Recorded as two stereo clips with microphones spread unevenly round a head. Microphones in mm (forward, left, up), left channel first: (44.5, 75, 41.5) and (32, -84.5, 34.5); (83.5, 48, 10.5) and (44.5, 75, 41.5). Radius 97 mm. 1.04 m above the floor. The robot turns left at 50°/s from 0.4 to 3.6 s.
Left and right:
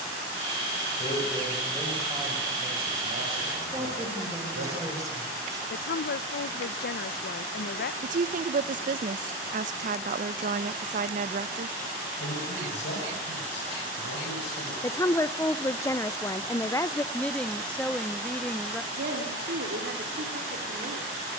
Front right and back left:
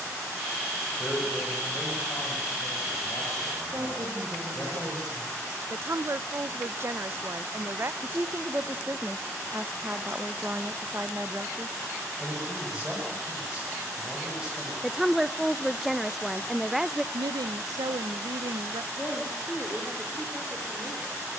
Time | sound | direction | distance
1.0 | a man speaking | 35° left | 6.5 m
3.7 | a woman speaking | 170° right | 5 m
5.7 | a woman speaking | 90° left | 0.6 m
8.0 | a woman speaking | 135° right | 0.6 m
12.2 | a man speaking | 70° left | 7.5 m
14.8 | a woman speaking | 15° left | 0.6 m
17.1 | a woman speaking | 170° left | 0.8 m
18.9 | a woman speaking | 125° right | 4 m